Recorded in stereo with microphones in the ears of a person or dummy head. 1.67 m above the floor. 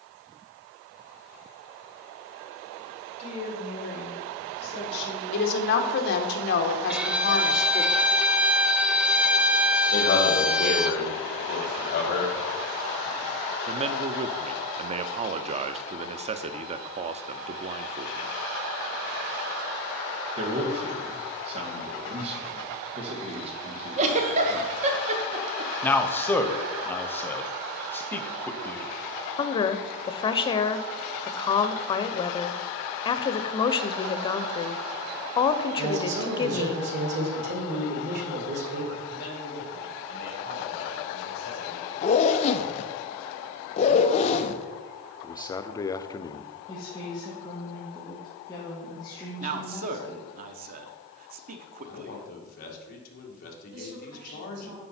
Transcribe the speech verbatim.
Dear Mary, said she, it is enough for them to know it has been harnessed, but... They got the wayward look for cover. The men were with me, and they apologized for the necessity that caused them to blindfold me. There were few sound words, but at least plenty. Now, sir, I said, speak quickly. Hunger, the fresh air, the calm, quiet weather, after the commotions we had gone through, all contributed to give me... circumstances attending the edition of this paper. The men were with me, and they apologized for the necessity that... It was Saturday afternoon. His face had grown wrinkled, yellow, and strangely Now, sir, I said, speak quickly. The vestry to investigate these charges.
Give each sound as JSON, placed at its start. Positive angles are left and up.
{"t": 3.2, "sound": "a woman speaking", "side_deg": 35, "distance_m": 4.5}
{"t": 5.3, "sound": "a woman speaking", "side_deg": 60, "distance_m": 1.2}
{"t": 6.9, "sound": "a violin", "side_deg": -5, "distance_m": 0.7}
{"t": 9.9, "sound": "a man speaking", "side_deg": 55, "distance_m": 3.0}
{"t": 13.7, "sound": "a man speaking", "side_deg": -30, "distance_m": 0.6}
{"t": 20.4, "sound": "a man speaking", "side_deg": -35, "distance_m": 1.8}
{"t": 24.0, "sound": "a giggle", "side_deg": -40, "distance_m": 1.2}
{"t": 25.8, "sound": "a man speaking", "side_deg": 15, "distance_m": 0.7}
{"t": 29.4, "sound": "a woman speaking", "side_deg": 30, "distance_m": 0.7}
{"t": 35.8, "sound": "a man speaking", "side_deg": -60, "distance_m": 2.0}
{"t": 39.1, "sound": "a man speaking", "side_deg": 60, "distance_m": 2.5}
{"t": 42.0, "sound": "a zipper", "side_deg": 40, "distance_m": 0.6}
{"t": 45.2, "sound": "a man speaking", "side_deg": 20, "distance_m": 0.5}
{"t": 46.7, "sound": "a woman speaking", "side_deg": 25, "distance_m": 1.9}
{"t": 49.4, "sound": "a man speaking", "side_deg": -45, "distance_m": 0.9}
{"t": 51.8, "sound": "a man speaking", "side_deg": 50, "distance_m": 2.0}
{"t": 53.7, "sound": "a woman speaking", "side_deg": -65, "distance_m": 4.0}